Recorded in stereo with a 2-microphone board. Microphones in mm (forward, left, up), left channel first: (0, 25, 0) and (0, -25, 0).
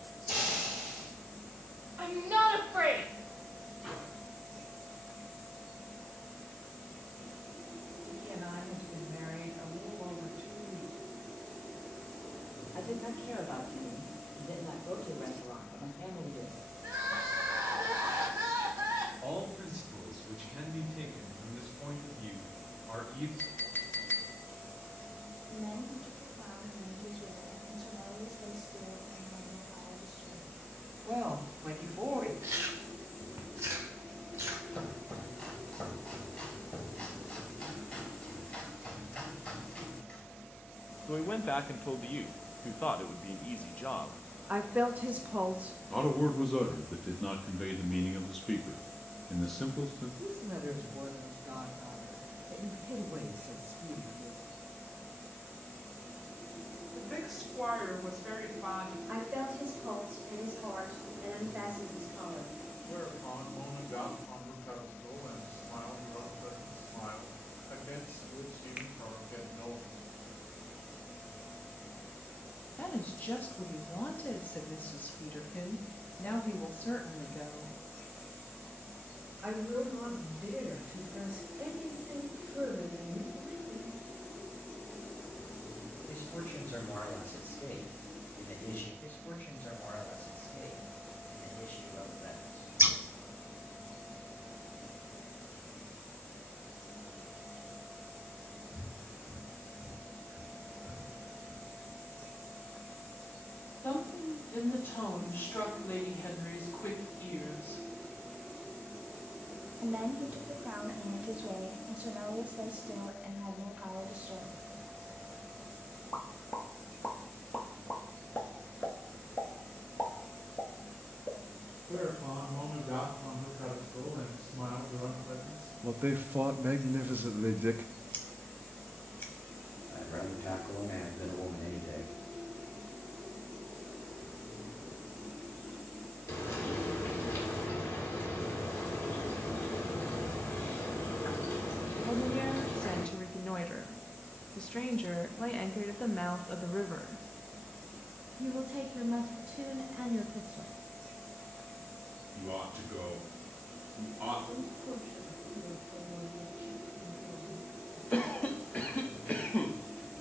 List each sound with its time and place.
0.3 s frying: 20° right (ahead or behind), 4.5 m
2.0 s a shout: 40° right (ahead or behind), 2.5 m
3.8 s a microwave: 10° right (ahead or behind), 5 m
8.0 s a woman speaking: 40° right (ahead or behind), 2.5 m
12.7 s a woman speaking: 35° left (ahead or behind), 3.5 m
16.8 s crying: 80° right, 1.1 m
19.2 s a man speaking: 10° right (ahead or behind), 2 m
23.4 s a clink: 45° left (ahead or behind), 0.5 m
25.5 s a woman speaking: centre (ahead or behind), 2 m
31.1 s a woman speaking: 30° right (ahead or behind), 1.5 m
32.4 s chewing: 70° right (ahead or behind), 0.9 m
34.7 s chopping: 25° left (ahead or behind), 3.5 m
41.1 s a man speaking: 30° left (ahead or behind), 0.5 m
44.5 s a woman speaking: 30° right (ahead or behind), 0.8 m
45.9 s a man speaking: 5° left (ahead or behind), 0.7 m
50.2 s a woman speaking: 45° right (ahead or behind), 1.1 m
57.0 s a woman speaking: centre (ahead or behind), 2.5 m
59.1 s a woman speaking: 30° right (ahead or behind), 4.5 m
62.9 s a man speaking: 50° left (ahead or behind), 2 m
68.8 s a finger snap: 30° right (ahead or behind), 0.5 m
72.8 s a woman speaking: 35° left (ahead or behind), 1.1 m
79.4 s a woman speaking: 20° right (ahead or behind), 4 m
86.1 s a man speaking: 30° left (ahead or behind), 3.5 m
89.0 s a man speaking: 35° left (ahead or behind), 2.5 m
92.8 s scissors: 50° right (ahead or behind), 0.5 m
98.7 s breathing: 15° right (ahead or behind), 3 m
103.8 s a woman speaking: 50° left (ahead or behind), 3 m
109.8 s a woman speaking: 30° right (ahead or behind), 1.4 m
116.1 s a pop: 30° left (ahead or behind), 1.1 m
121.9 s a man speaking: 5° right (ahead or behind), 3 m
125.8 s a man speaking: 40° right (ahead or behind), 0.6 m
128.1 s scissors: 40° left (ahead or behind), 1.0 m
129.9 s a man speaking: 75° left (ahead or behind), 1.9 m
136.3 s frying: 65° left (ahead or behind), 2 m
142.1 s a woman speaking: 25° left (ahead or behind), 0.7 m
148.4 s a woman speaking: 30° right (ahead or behind), 0.6 m
152.3 s a man speaking: 45° right (ahead or behind), 1.6 m
154.5 s a woman speaking: 55° right (ahead or behind), 2 m
158.1 s a cough: 35° left (ahead or behind), 1.0 m